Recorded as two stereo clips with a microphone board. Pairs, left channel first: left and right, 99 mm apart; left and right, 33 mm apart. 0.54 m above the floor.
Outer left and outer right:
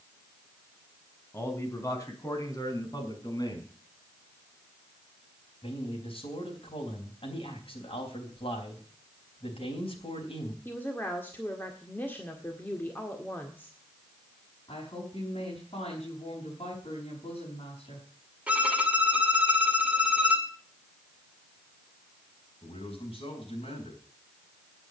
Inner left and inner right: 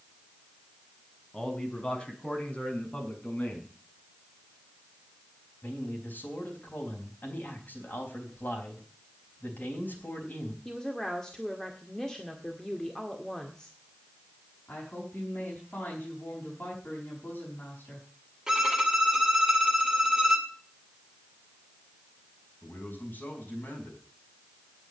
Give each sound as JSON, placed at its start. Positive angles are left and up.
{"t": 1.3, "sound": "a man speaking", "side_deg": 25, "distance_m": 3.5}
{"t": 5.6, "sound": "a man speaking", "side_deg": 75, "distance_m": 4.5}
{"t": 10.7, "sound": "a woman speaking", "side_deg": 20, "distance_m": 1.8}
{"t": 14.7, "sound": "a woman speaking", "side_deg": 75, "distance_m": 5.0}
{"t": 18.5, "sound": "a violin", "side_deg": -15, "distance_m": 2.5}
{"t": 22.6, "sound": "a man speaking", "side_deg": 75, "distance_m": 6.0}